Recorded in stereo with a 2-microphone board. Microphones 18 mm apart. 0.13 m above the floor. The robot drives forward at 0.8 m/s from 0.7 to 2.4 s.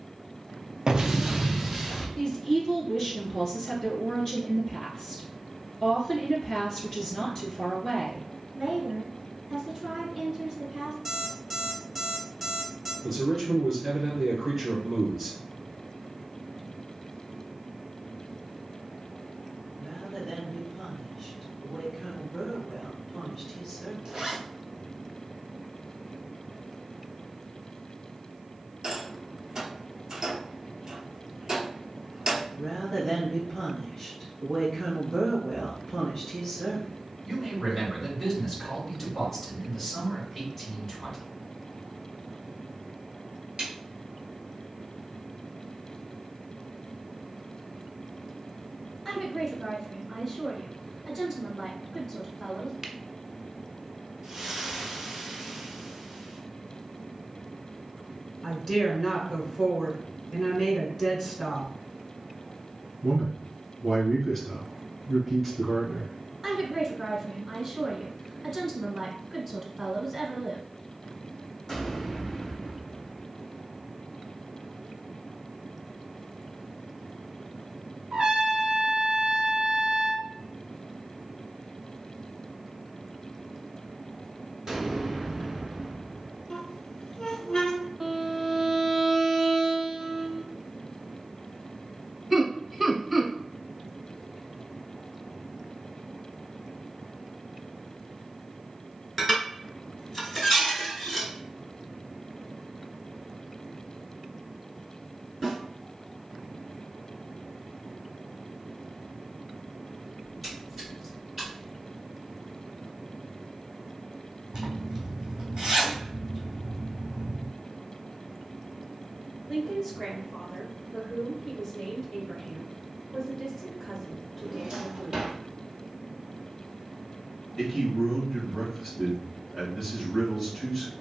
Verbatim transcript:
These evil wish impulses have their origin in the past, often in a past which is not too far away. Later, as the tribe enters the past... But Sir Richmond was evidently a creature of moods. Rather than be punished, the way Colonel Burwell punished his servants. Rather than be punished, the way Colonel Burwell punished his servant. You may remember that business called me to Boston in the summer of eighteen twenty. I have a great regard for him, I assure you. A gentleman-like, good sort of fellow. I dare not go forward, and I made a dead stop. Woman, why leave this now? Repeats the gardener. I have a great regard for him, I assure you. A gentleman-like, good sort of fellow as ever lived. Lincoln's grandfather, for whom he was named Abraham, was a distant cousin to Daniel Boone. Icky roomed and breakfasted at Missus Riddle's two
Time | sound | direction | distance
0.9 | an explosion | 45° right (ahead or behind) | 0.6 m
2.2 | a woman speaking | 40° left (ahead or behind) | 1.6 m
8.5 | a woman speaking | 35° right (ahead or behind) | 2.0 m
11.1 | an alarm clock | 5° right (ahead or behind) | 0.9 m
13.0 | a man speaking | centre (ahead or behind) | 1.4 m
19.8 | a woman speaking | 10° left (ahead or behind) | 1.9 m
24.1 | a zipper | 35° right (ahead or behind) | 1.0 m
28.8 | a rattle | 30° right (ahead or behind) | 0.6 m
32.6 | a woman speaking | 15° left (ahead or behind) | 1.6 m
37.2 | a man speaking | 10° left (ahead or behind) | 1.8 m
43.6 | a snare drum | 40° right (ahead or behind) | 1.4 m
49.0 | a woman speaking | 5° right (ahead or behind) | 1.1 m
52.8 | a camera shutter | 30° right (ahead or behind) | 0.6 m
54.2 | a splash | 25° right (ahead or behind) | 1.2 m
58.4 | a woman speaking | 5° left (ahead or behind) | 1.3 m
63.0 | a man speaking | 15° left (ahead or behind) | 1.4 m
66.4 | a woman speaking | 25° right (ahead or behind) | 1.2 m
71.7 | an explosion | 30° left (ahead or behind) | 1.4 m
78.1 | a trumpet | 80° right | 0.6 m
84.7 | an explosion | 30° right (ahead or behind) | 0.9 m
86.5 | a squeak | 35° left (ahead or behind) | 0.7 m
88.0 | a violin | 10° right (ahead or behind) | 0.6 m
92.3 | laughter | 15° right (ahead or behind) | 1.2 m
99.2 | dishes clattering | 5° left (ahead or behind) | 1.1 m
105.4 | a snare drum | 25° right (ahead or behind) | 1.8 m
110.2 | a splash | 10° right (ahead or behind) | 1.8 m
114.5 | a zipper | 50° right (ahead or behind) | 1.7 m
119.5 | a woman speaking | 5° right (ahead or behind) | 1.4 m
124.3 | a drawer | 30° right (ahead or behind) | 1.4 m
127.6 | a man speaking | 25° left (ahead or behind) | 2.0 m